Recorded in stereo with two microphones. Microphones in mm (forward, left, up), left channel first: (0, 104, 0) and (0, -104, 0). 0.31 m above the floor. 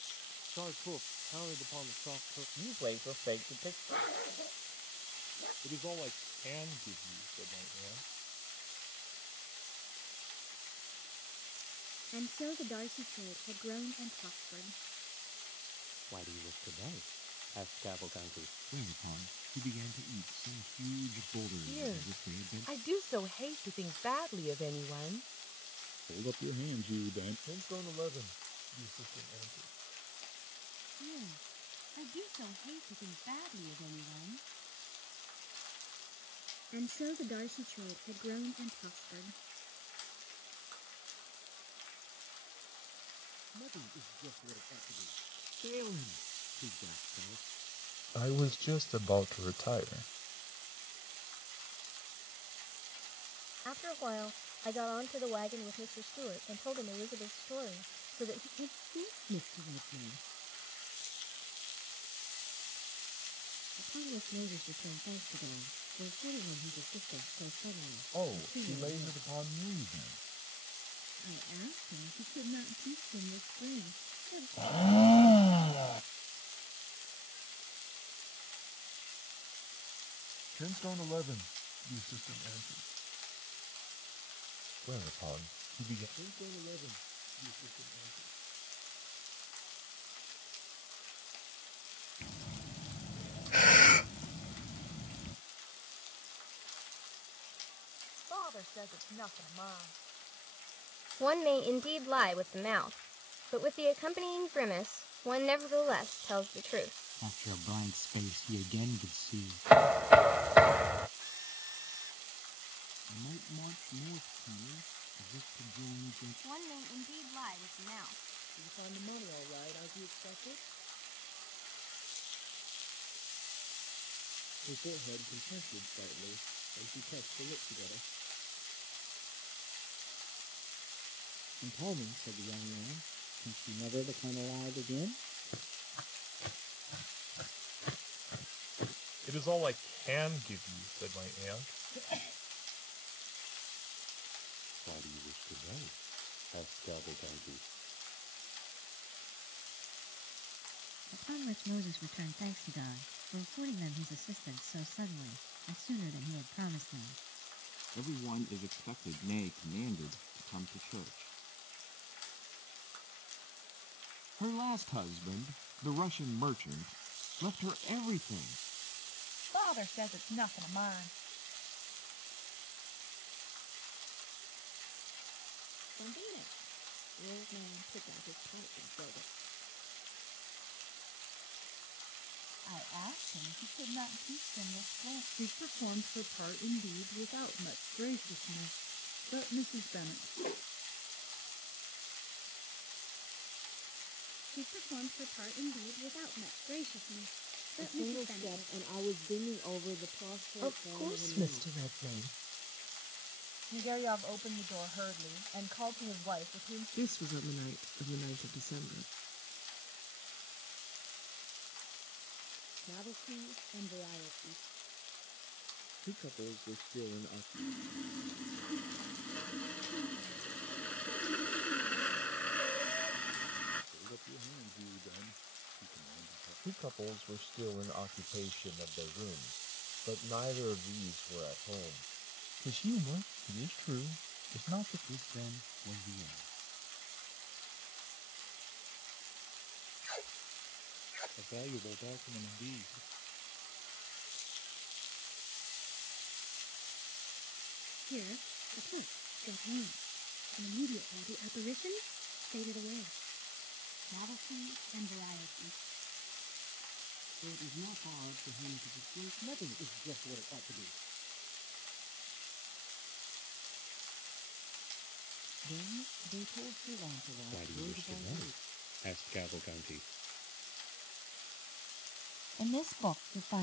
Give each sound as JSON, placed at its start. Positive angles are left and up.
{"t": 0.6, "sound": "a man speaking", "side_deg": -5}
{"t": 2.6, "sound": "a man speaking", "side_deg": -20}
{"t": 3.9, "sound": "a dog barking", "side_deg": 65}
{"t": 5.6, "sound": "a man speaking", "side_deg": 10}
{"t": 12.1, "sound": "a woman speaking", "side_deg": 10}
{"t": 16.1, "sound": "a man speaking", "side_deg": -10}
{"t": 18.7, "sound": "a man speaking", "side_deg": -55}
{"t": 21.7, "sound": "a woman speaking", "side_deg": 5}
{"t": 26.1, "sound": "a man speaking", "side_deg": -35}
{"t": 27.5, "sound": "a man speaking", "side_deg": -20}
{"t": 31.0, "sound": "a woman speaking", "side_deg": -45}
{"t": 36.7, "sound": "a woman speaking", "side_deg": -50}
{"t": 43.5, "sound": "a man speaking", "side_deg": -60}
{"t": 45.6, "sound": "a man speaking", "side_deg": -40}
{"t": 48.1, "sound": "a man speaking", "side_deg": 20}
{"t": 53.6, "sound": "a woman speaking", "side_deg": 0}
{"t": 58.6, "sound": "a woman speaking", "side_deg": -80}
{"t": 63.8, "sound": "a woman speaking", "side_deg": -80}
{"t": 68.1, "sound": "a man speaking", "side_deg": -15}
{"t": 71.2, "sound": "a woman speaking", "side_deg": -80}
{"t": 74.6, "sound": "a blender", "side_deg": 30}
{"t": 80.6, "sound": "a man speaking", "side_deg": 5}
{"t": 84.9, "sound": "a man speaking", "side_deg": -30}
{"t": 86.2, "sound": "a man speaking", "side_deg": -65}
{"t": 92.2, "sound": "breathing", "side_deg": 40}
{"t": 98.3, "sound": "a woman speaking", "side_deg": 15}
{"t": 101.2, "sound": "a woman speaking", "side_deg": -5}
{"t": 107.2, "sound": "a man speaking", "side_deg": -25}
{"t": 109.7, "sound": "knocking", "side_deg": -5}
{"t": 111.2, "sound": "a drill", "side_deg": -15}
{"t": 113.1, "sound": "a man speaking", "side_deg": 55}
{"t": 116.4, "sound": "a woman speaking", "side_deg": -5}
{"t": 118.6, "sound": "a woman speaking", "side_deg": 50}
{"t": 124.7, "sound": "a man speaking", "side_deg": 80}
{"t": 131.6, "sound": "a man speaking", "side_deg": -25}
{"t": 135.5, "sound": "footsteps", "side_deg": 85}
{"t": 139.3, "sound": "a man speaking", "side_deg": 0}
{"t": 141.9, "sound": "a sneeze", "side_deg": 40}
{"t": 144.9, "sound": "a man speaking", "side_deg": 40}
{"t": 151.1, "sound": "a woman speaking", "side_deg": -60}
{"t": 157.9, "sound": "a man speaking", "side_deg": 35}
{"t": 164.4, "sound": "a man speaking", "side_deg": -30}
{"t": 169.5, "sound": "a woman speaking", "side_deg": 45}
{"t": 176.0, "sound": "a woman speaking", "side_deg": 70}
{"t": 182.7, "sound": "a woman speaking", "side_deg": -25}
{"t": 185.3, "sound": "a woman speaking", "side_deg": 65}
{"t": 190.4, "sound": "a whoosh", "side_deg": 45}
{"t": 194.5, "sound": "a woman speaking", "side_deg": 0}
{"t": 197.8, "sound": "a woman speaking", "side_deg": 0}
{"t": 200.6, "sound": "a woman speaking", "side_deg": -20}
{"t": 203.7, "sound": "a woman speaking", "side_deg": -20}
{"t": 207.0, "sound": "a woman speaking", "side_deg": 65}
{"t": 212.9, "sound": "a woman speaking", "side_deg": 20}
{"t": 216.1, "sound": "a man speaking", "side_deg": 55}
{"t": 217.5, "sound": "sawing", "side_deg": 5}
{"t": 223.9, "sound": "a man speaking", "side_deg": 80}
{"t": 226.7, "sound": "a man speaking", "side_deg": -30}
{"t": 232.7, "sound": "a man speaking", "side_deg": -30}
{"t": 235.1, "sound": "a man speaking", "side_deg": -50}
{"t": 240.0, "sound": "tape being pulled", "side_deg": 5}
{"t": 241.4, "sound": "a man speaking", "side_deg": 40}
{"t": 248.1, "sound": "a woman speaking", "side_deg": -40}
{"t": 254.1, "sound": "a woman speaking", "side_deg": -40}
{"t": 257.4, "sound": "a man speaking", "side_deg": -40}
{"t": 259.4, "sound": "a man speaking", "side_deg": 5}
{"t": 265.6, "sound": "a woman speaking", "side_deg": -10}
{"t": 267.5, "sound": "a man speaking", "side_deg": 40}
{"t": 272.6, "sound": "a woman speaking", "side_deg": 25}